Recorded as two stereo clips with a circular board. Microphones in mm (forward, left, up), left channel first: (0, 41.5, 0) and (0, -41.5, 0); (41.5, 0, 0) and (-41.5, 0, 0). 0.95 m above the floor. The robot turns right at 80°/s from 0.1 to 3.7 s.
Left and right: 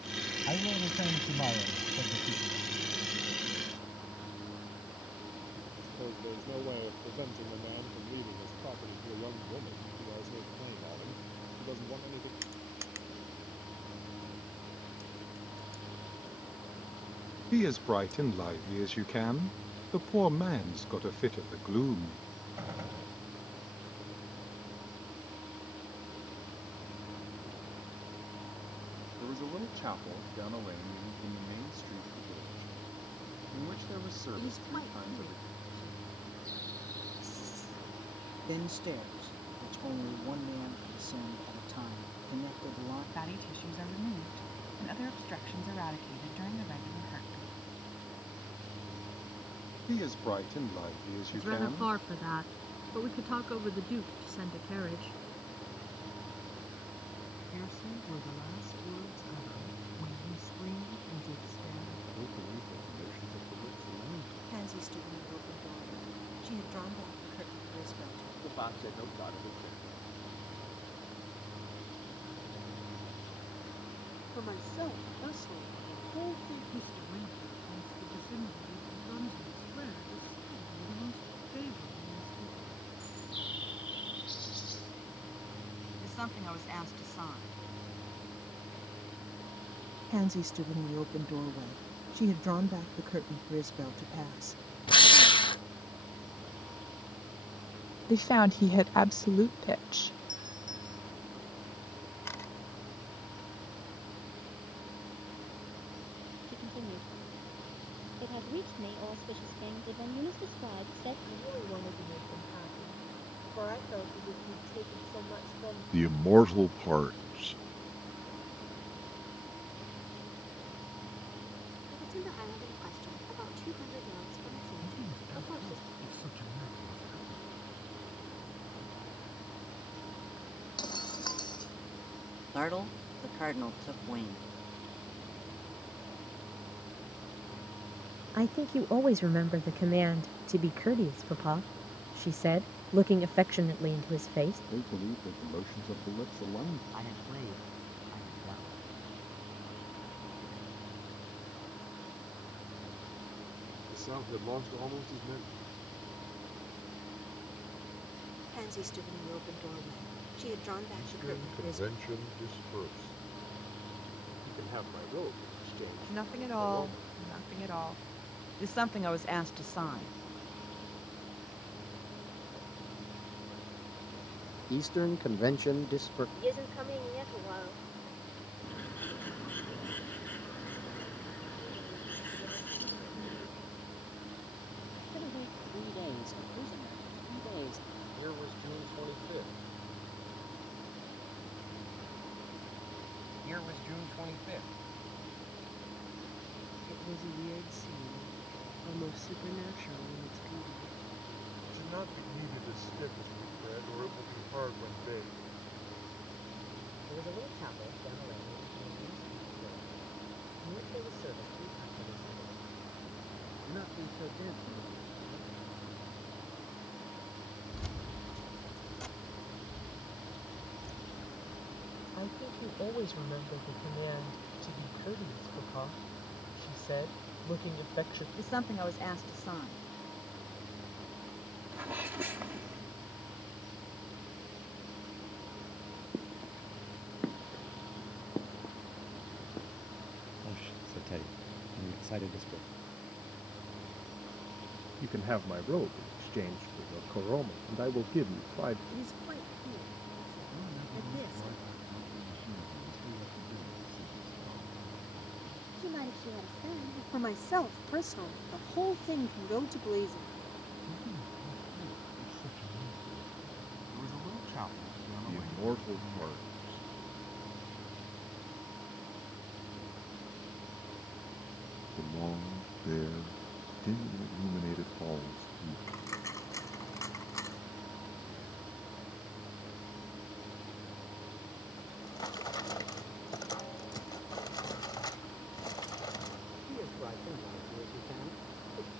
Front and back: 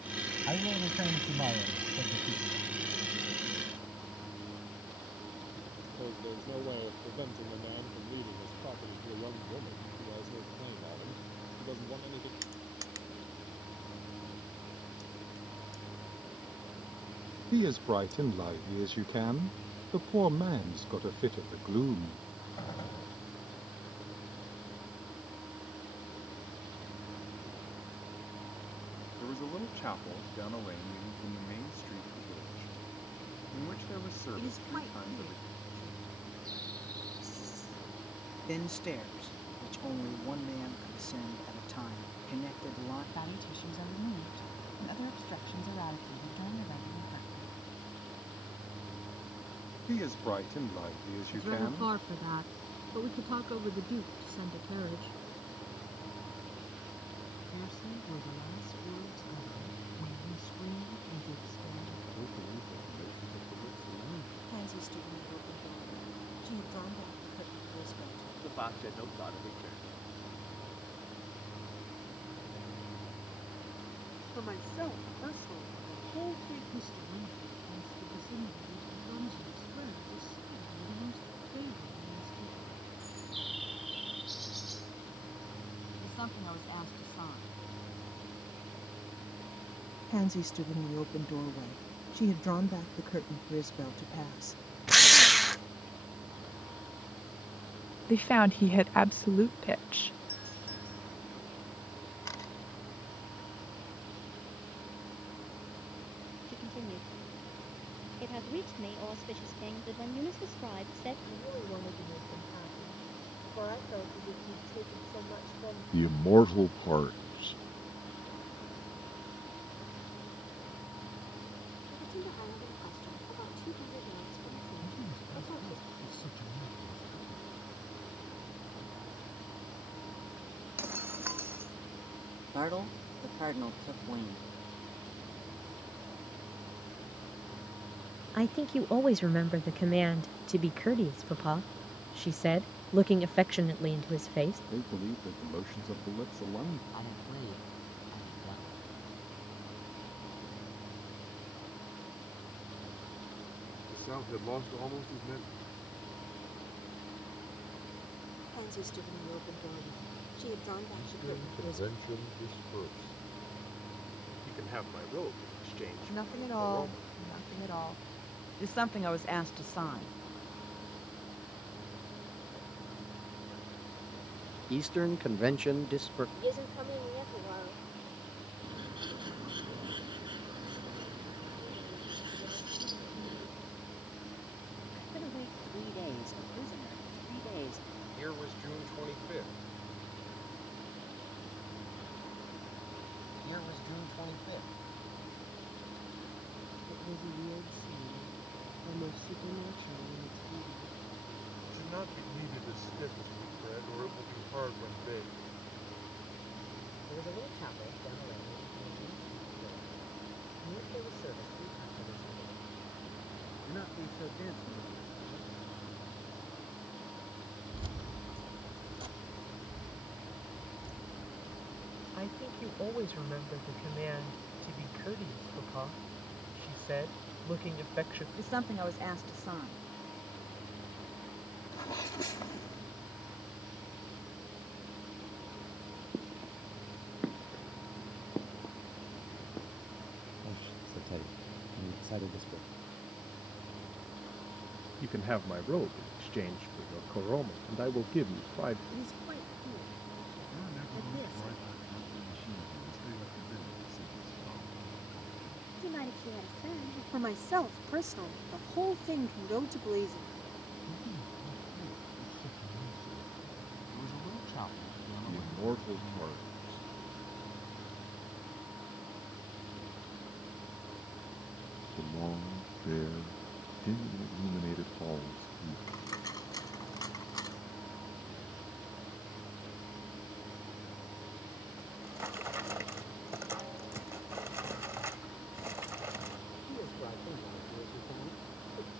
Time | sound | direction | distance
0.5 | a man speaking | 70° left | ?
5.8 | a man speaking | 145° right | ?
12.4 | crushing | 145° right | ?
17.5 | a man speaking | 170° left | ?
22.6 | a gunshot | 35° right | ?
29.2 | a man speaking | 60° right | ?
34.4 | a woman speaking | 120° left | ?
36.4 | a bird | 140° right | ?
38.5 | a man speaking | 80° right | ?
43.1 | a woman speaking | 15° left | ?
49.9 | a man speaking | 55° left | ?
51.3 | a woman speaking | 170° right | ?
57.5 | a woman speaking | 30° left | ?
62.1 | a man speaking | 25° right | ?
64.5 | a woman speaking | 10° right | ?
68.4 | a man speaking | 70° left | ?
74.3 | a woman speaking | 65° left | ?
76.7 | a woman speaking | 160° left | ?
83.0 | a bird | 90° left | ?
86.0 | a woman speaking | straight ahead | ?
90.1 | a woman speaking | 45° right | ?
94.9 | a drill | 90° left | ?
98.1 | a woman speaking | 65° left | ?
100.3 | a doorbell | 115° right | ?
102.2 | a camera shutter | 35° left | ?
106.5 | a woman speaking | 100° right | ?
111.2 | a woman speaking | 35° left | ?
115.9 | a man speaking | 5° right | ?
121.9 | a woman speaking | 5° right | ?
124.8 | a man speaking | 20° right | ?
130.8 | breaking glass | 115° left | ?
132.5 | a man speaking | straight behind | ?
138.3 | a woman speaking | 100° right | ?
144.7 | a man speaking | 85° left | ?
146.9 | a man speaking | 25° right | ?
153.9 | a man speaking | 70° right | ?
158.5 | a woman speaking | 5° right | ?
160.9 | a man speaking | 10° left | ?
164.4 | a man speaking | 100° right | ?
166.1 | a woman speaking | 15° right | ?
168.6 | a woman speaking | 40° left | ?
174.7 | a man speaking | 100° left | ?
176.4 | a woman speaking | 165° right | ?
178.6 | a bird | 155° left | ?
184.9 | a man speaking | 55° left | ?
188.2 | a man speaking | 100° right | ?
193.4 | a man speaking | 20° right | ?
196.9 | a woman speaking | straight behind | ?
201.6 | a man speaking | 135° right | ?
207.1 | a man speaking | 45° right | ?
213.7 | a man speaking | 55° right | ?
217.7 | keys jangling | 170° left | ?
222.1 | a woman speaking | 110° left | ?
228.4 | a woman speaking | 135° left | ?
231.7 | a sneeze | 30° right | ?
236.1 | footsteps | 135° right | ?
240.4 | a man speaking | 170° right | ?
245.0 | a man speaking | 110° right | ?
248.9 | a woman speaking | 140° right | ?
250.5 | a man speaking | 95° right | ?
255.8 | a woman speaking | 55° right | ?
257.1 | a woman speaking | 130° left | ?
260.9 | a man speaking | 10° right | ?
263.9 | a man speaking | 30° right | ?
265.3 | a man speaking | 150° right | ?
272.0 | a man speaking | 50° left | ?
275.9 | a dropped coin | 40° left | ?
281.8 | a drawer | 125° left | ?
286.7 | a man speaking | 15° right | ?